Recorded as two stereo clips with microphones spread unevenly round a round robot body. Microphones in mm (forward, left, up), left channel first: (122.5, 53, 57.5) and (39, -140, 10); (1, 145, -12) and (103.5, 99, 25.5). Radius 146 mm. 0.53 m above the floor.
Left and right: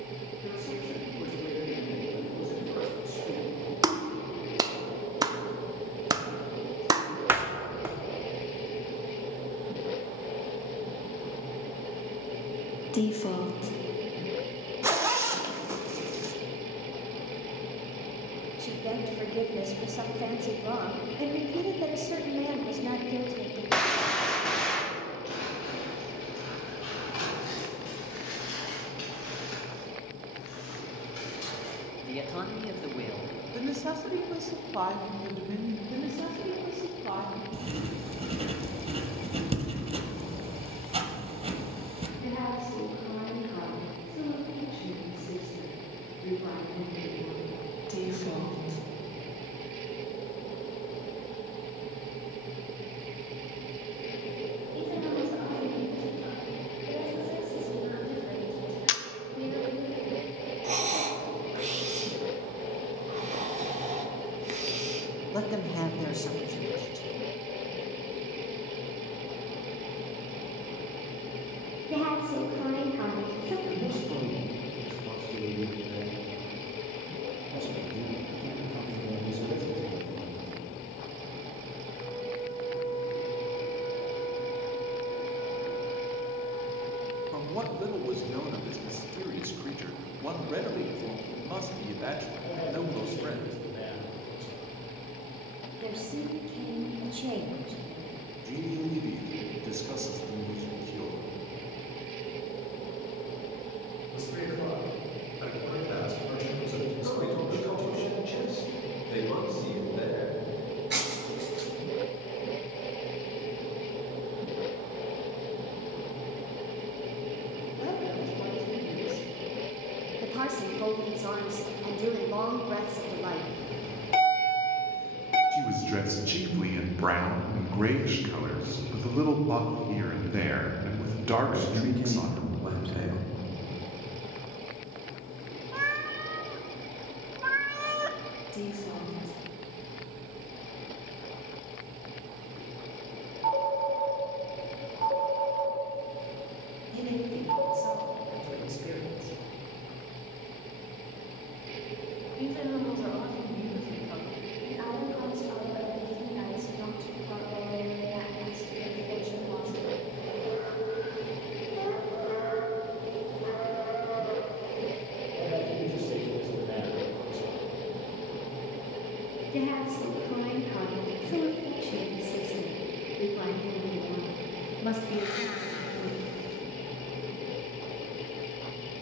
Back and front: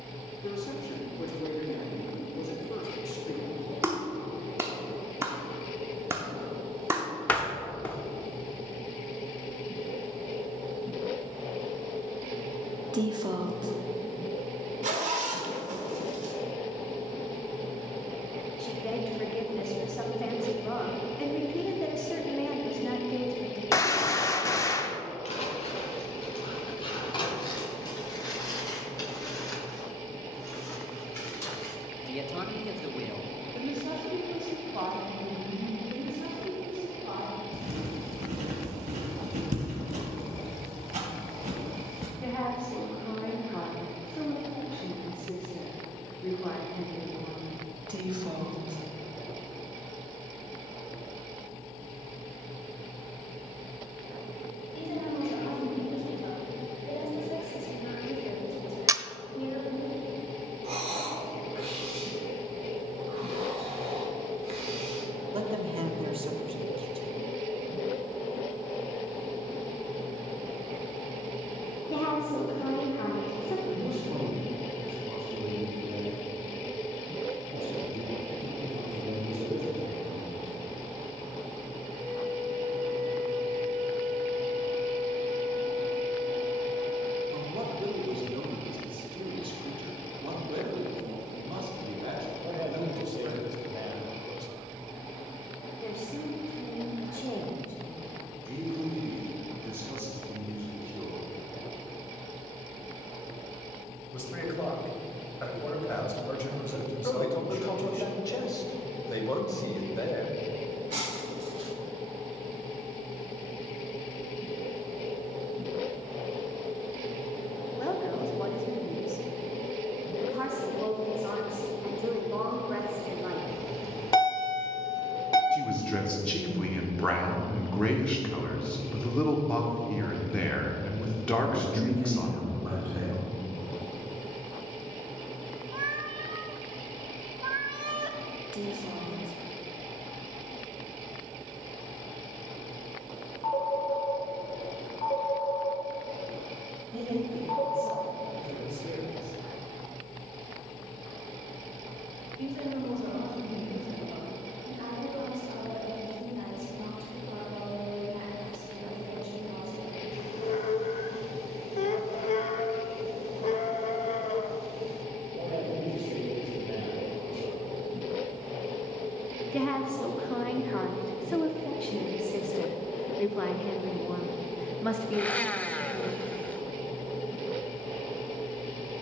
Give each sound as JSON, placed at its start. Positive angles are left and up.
{"t": 0.4, "sound": "a man speaking", "azimuth_deg": 155, "distance_m": 1.3}
{"t": 3.8, "sound": "a clap", "azimuth_deg": -110, "distance_m": 0.6}
{"t": 7.3, "sound": "a door slam", "azimuth_deg": -170, "distance_m": 0.6}
{"t": 12.9, "sound": "a woman speaking", "azimuth_deg": 15, "distance_m": 0.7}
{"t": 14.8, "sound": "a zipper", "azimuth_deg": -45, "distance_m": 1.1}
{"t": 18.6, "sound": "a woman speaking", "azimuth_deg": -155, "distance_m": 0.9}
{"t": 23.7, "sound": "a gunshot", "azimuth_deg": 165, "distance_m": 0.6}
{"t": 25.2, "sound": "footsteps", "azimuth_deg": 135, "distance_m": 2.5}
{"t": 32.0, "sound": "a man speaking", "azimuth_deg": 175, "distance_m": 0.7}
{"t": 33.5, "sound": "a woman speaking", "azimuth_deg": -80, "distance_m": 1.0}
{"t": 35.9, "sound": "a woman speaking", "azimuth_deg": -90, "distance_m": 1.0}
{"t": 37.5, "sound": "writing", "azimuth_deg": -50, "distance_m": 1.1}
{"t": 42.2, "sound": "a woman speaking", "azimuth_deg": 100, "distance_m": 1.3}
{"t": 47.9, "sound": "a woman speaking", "azimuth_deg": 30, "distance_m": 2.0}
{"t": 54.7, "sound": "a woman speaking", "azimuth_deg": 180, "distance_m": 2.0}
{"t": 58.9, "sound": "a camera shutter", "azimuth_deg": 40, "distance_m": 0.7}
{"t": 60.6, "sound": "breathing", "azimuth_deg": -80, "distance_m": 1.2}
{"t": 65.3, "sound": "a man speaking", "azimuth_deg": -15, "distance_m": 0.8}
{"t": 71.9, "sound": "a woman speaking", "azimuth_deg": 180, "distance_m": 1.0}
{"t": 73.7, "sound": "a man speaking", "azimuth_deg": -60, "distance_m": 1.6}
{"t": 77.5, "sound": "a man speaking", "azimuth_deg": -95, "distance_m": 2.5}
{"t": 81.9, "sound": "a flute", "azimuth_deg": 125, "distance_m": 3.0}
{"t": 87.3, "sound": "a man speaking", "azimuth_deg": -65, "distance_m": 1.1}
{"t": 92.4, "sound": "a man speaking", "azimuth_deg": 35, "distance_m": 2.5}
{"t": 95.8, "sound": "a woman speaking", "azimuth_deg": -160, "distance_m": 0.9}
{"t": 98.5, "sound": "a man speaking", "azimuth_deg": -110, "distance_m": 1.3}
{"t": 104.1, "sound": "a man speaking", "azimuth_deg": 90, "distance_m": 3.0}
{"t": 107.0, "sound": "a man speaking", "azimuth_deg": 105, "distance_m": 2.0}
{"t": 110.9, "sound": "breaking glass", "azimuth_deg": -80, "distance_m": 3.5}
{"t": 117.8, "sound": "a woman speaking", "azimuth_deg": 125, "distance_m": 1.0}
{"t": 120.2, "sound": "a woman speaking", "azimuth_deg": -115, "distance_m": 0.8}
{"t": 123.5, "sound": "a bell", "azimuth_deg": 125, "distance_m": 2.0}
{"t": 125.5, "sound": "a man speaking", "azimuth_deg": -165, "distance_m": 1.1}
{"t": 131.4, "sound": "a man speaking", "azimuth_deg": -105, "distance_m": 1.5}
{"t": 135.7, "sound": "a cat meowing", "azimuth_deg": -30, "distance_m": 0.5}
{"t": 138.5, "sound": "a woman speaking", "azimuth_deg": 25, "distance_m": 1.3}
{"t": 143.4, "sound": "a phone ringing", "azimuth_deg": -165, "distance_m": 1.3}
{"t": 146.9, "sound": "a man speaking", "azimuth_deg": -115, "distance_m": 3.5}
{"t": 152.4, "sound": "a woman speaking", "azimuth_deg": -25, "distance_m": 2.5}
{"t": 154.6, "sound": "a woman speaking", "azimuth_deg": -35, "distance_m": 4.0}
{"t": 160.1, "sound": "a squeak", "azimuth_deg": 140, "distance_m": 0.6}
{"t": 165.3, "sound": "a man speaking", "azimuth_deg": -45, "distance_m": 2.5}
{"t": 169.5, "sound": "a woman speaking", "azimuth_deg": 115, "distance_m": 0.7}
{"t": 175.1, "sound": "a blender", "azimuth_deg": 65, "distance_m": 0.5}